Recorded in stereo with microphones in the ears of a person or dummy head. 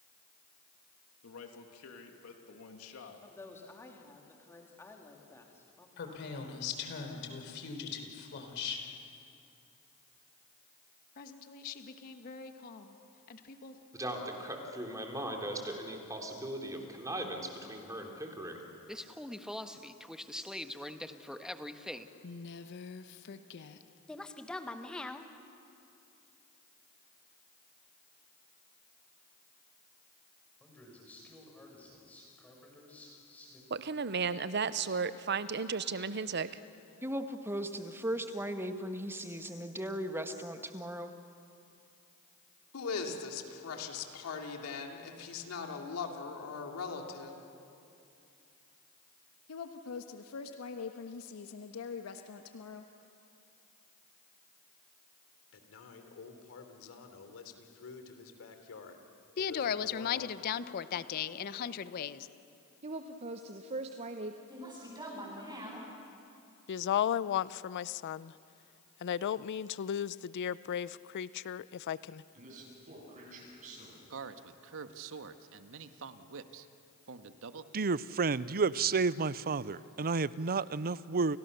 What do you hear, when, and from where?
1.2 s a man speaking: 70° left (ahead or behind), 2.5 m
3.2 s a woman speaking: 10° left (ahead or behind), 3 m
6.0 s a woman speaking: 65° left (ahead or behind), 4.5 m
11.2 s a woman speaking: 50° left (ahead or behind), 1.9 m
13.9 s a man speaking: 15° right (ahead or behind), 3.5 m
18.9 s a man speaking: 5° right (ahead or behind), 1.3 m
22.2 s a woman speaking: 60° left (ahead or behind), 1.1 m
24.1 s a woman speaking: 5° left (ahead or behind), 1.6 m
30.6 s a man speaking: 5° left (ahead or behind), 6.5 m
33.7 s a woman speaking: 55° right (ahead or behind), 0.9 m
37.0 s a woman speaking: 15° right (ahead or behind), 1.4 m
42.7 s a woman speaking: 85° left, 3.5 m
49.5 s a woman speaking: 85° left, 1.3 m
55.5 s a man speaking: 80° left, 3.5 m
59.4 s a woman speaking: 50° left (ahead or behind), 1.0 m
62.8 s a woman speaking: 35° right (ahead or behind), 1.1 m
64.5 s a woman speaking: 20° right (ahead or behind), 9.5 m
66.7 s a woman speaking: 60° left (ahead or behind), 0.6 m
72.3 s a man speaking: 45° right (ahead or behind), 9.5 m
74.1 s a man speaking: 70° right (ahead or behind), 1.5 m
77.7 s a man speaking: 45° right (ahead or behind), 0.6 m